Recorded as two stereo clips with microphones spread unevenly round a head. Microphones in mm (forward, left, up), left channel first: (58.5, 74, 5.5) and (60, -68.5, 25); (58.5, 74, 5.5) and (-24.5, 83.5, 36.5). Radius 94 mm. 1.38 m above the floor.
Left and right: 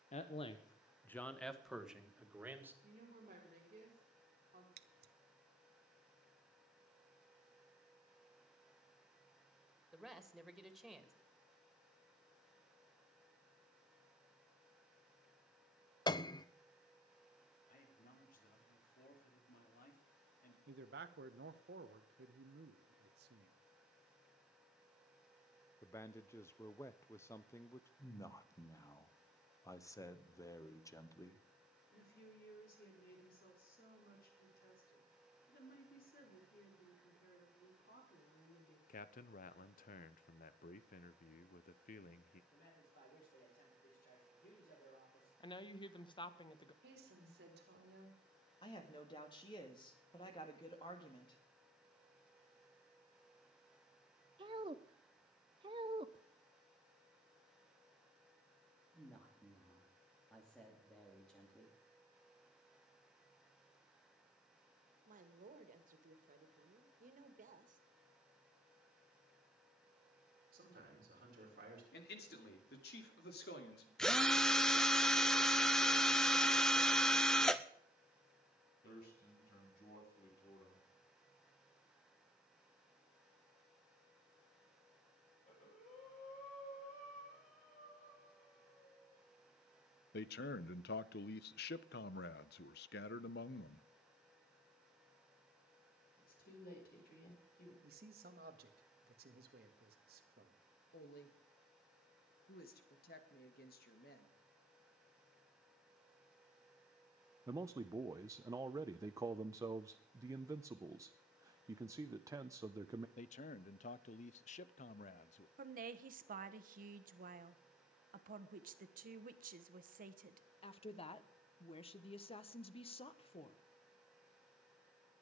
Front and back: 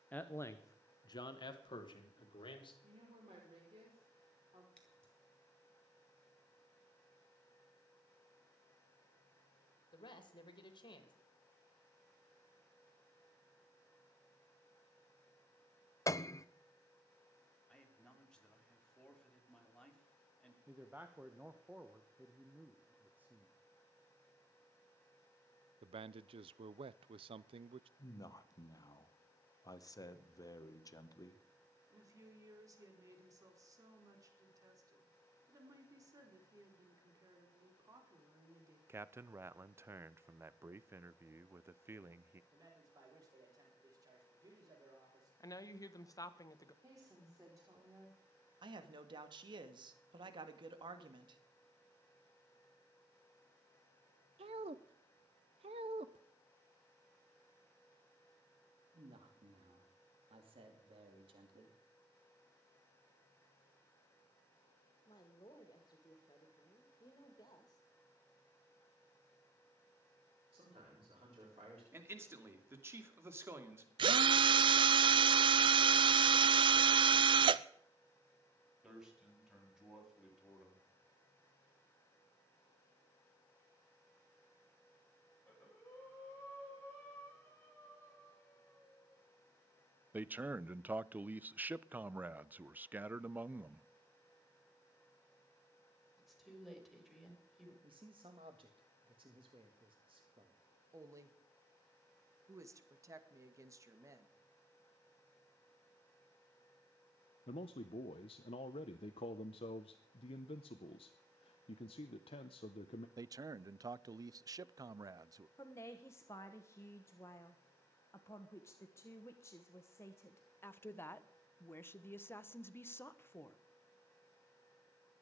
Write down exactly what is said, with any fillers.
At length John F. Pershing, a grand Do you know where my ring is? I'll The rest never get a chance. I acknowledge that I have forfeited my life, and neither backward nor forward could he move, it seemed. The bandages were wet with something which... Not now, I said very gently. In a few years he had made himself so much detested that it might be said that he had been comparatively popular in the day. Captain Rattlin turned from that brief interview with a feeling he... The methods by which they attempt to discharge the duties of their office... And now you hear them stopping at the... Hasten, said Tolia. I have no doubt she is, but I got a good argument. Help! Help! Not now, I said very gently. My lord, answered the affrighted woman, you know best. Sometimes a hunter fires... And instantly, the chief of the scullions... Thirsty turned joyfully toward him. They turned and talked to Leif's ship comrades who were scattered among them. It's too late, Adrian. He... We see some object gets in his way of business, Crowley. Only... Who is to protect me against your men? They're mostly boys, and already they call themselves the Invincibles. You can see the tents of their command... They turned and talked to Leif's ship comrades who... From there he spied a huge whale, upon which the two witches were seated. After that, where should the assassins be sought for?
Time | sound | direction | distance
0.1 | a man speaking | 60° left | 1.0 m
2.8 | a woman speaking | 145° right | 5.5 m
4.8 | scissors | 90° right | 0.9 m
9.9 | a man speaking | straight ahead | 2.5 m
16.1 | a piano | 35° left | 0.7 m
17.7 | a man speaking | 75° left | 4 m
20.7 | a man speaking | 105° right | 1.0 m
25.8 | a man speaking | 165° left | 0.5 m
28.0 | a man speaking | 25° left | 1.5 m
31.9 | a woman speaking | 130° left | 4 m
38.9 | a man speaking | 105° left | 0.6 m
42.5 | a man speaking | 135° left | 5.5 m
45.4 | a woman speaking | 35° left | 1.4 m
46.8 | a woman speaking | 115° right | 4 m
48.6 | a man speaking | 160° left | 1.8 m
54.4 | a woman speaking | 155° right | 0.7 m
58.9 | a man speaking | 175° left | 3 m
65.0 | a woman speaking | 65° right | 1.8 m
70.5 | a man speaking | 135° right | 5.5 m
71.9 | a man speaking | 120° left | 2.5 m
74.0 | a drill | 170° left | 0.5 m
78.8 | a man speaking | 90° left | 8 m
85.5 | breathing | 60° left | 8.5 m
90.1 | a man speaking | 105° left | 0.6 m
96.2 | a woman speaking | 85° left | 6 m
97.8 | a man speaking | 130° right | 1.5 m
100.9 | a woman speaking | 120° left | 1.9 m
107.5 | a man speaking | 25° right | 0.6 m
113.2 | a man speaking | 120° left | 0.5 m
115.6 | a woman speaking | 70° right | 1.2 m
120.6 | a woman speaking | 45° left | 1.2 m